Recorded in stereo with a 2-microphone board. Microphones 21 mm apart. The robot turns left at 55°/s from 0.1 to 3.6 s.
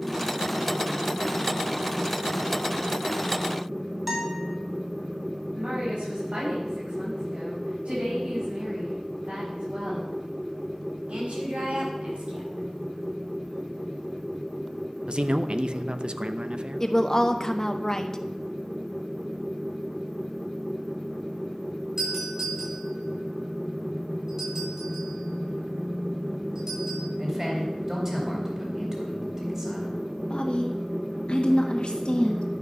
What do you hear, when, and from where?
4.1 s a guitar: 15° right (ahead or behind), 3.5 m
5.5 s a woman speaking: 65° right (ahead or behind), 6 m
11.1 s a woman speaking: 85° right, 5 m
15.1 s a man speaking: 50° right (ahead or behind), 0.7 m
16.8 s a woman speaking: 20° left (ahead or behind), 1.1 m
22.0 s a doorbell: 30° right (ahead or behind), 8 m
27.2 s a man speaking: 30° right (ahead or behind), 4.5 m
30.3 s a woman speaking: 55° left (ahead or behind), 1.5 m